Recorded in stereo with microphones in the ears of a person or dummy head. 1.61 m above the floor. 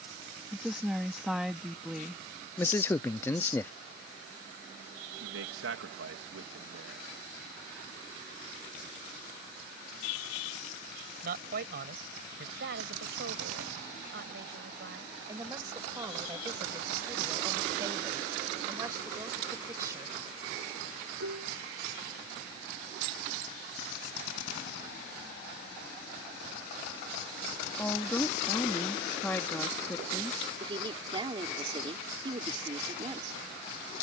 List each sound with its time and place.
0.5 s a woman speaking: 5° right (ahead or behind)
2.6 s a man speaking: 15° left (ahead or behind)
5.2 s a man speaking: 80° right
11.2 s a man speaking: 55° right (ahead or behind)
12.6 s a woman speaking: 70° right (ahead or behind)
15.3 s a woman speaking: 15° right (ahead or behind)
21.2 s dishes clattering: 80° right
27.8 s a woman speaking: 10° left (ahead or behind)
30.6 s a woman speaking: 25° right (ahead or behind)